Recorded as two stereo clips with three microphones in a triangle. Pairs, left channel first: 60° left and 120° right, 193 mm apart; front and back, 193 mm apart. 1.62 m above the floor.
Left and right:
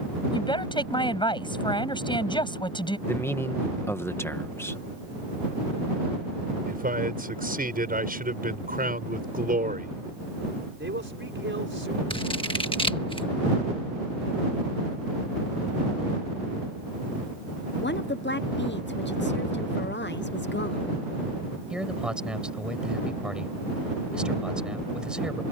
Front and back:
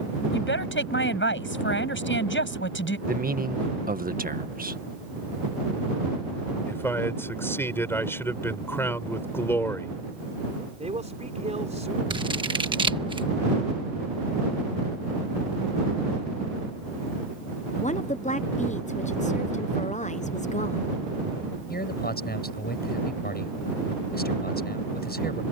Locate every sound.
0.3 s a woman speaking: 5° right
3.1 s a man speaking: 135° left
6.7 s a man speaking: 80° right
10.8 s a man speaking: 125° right
12.1 s scissors: 120° left
17.8 s a woman speaking: 50° left
21.7 s a man speaking: 35° right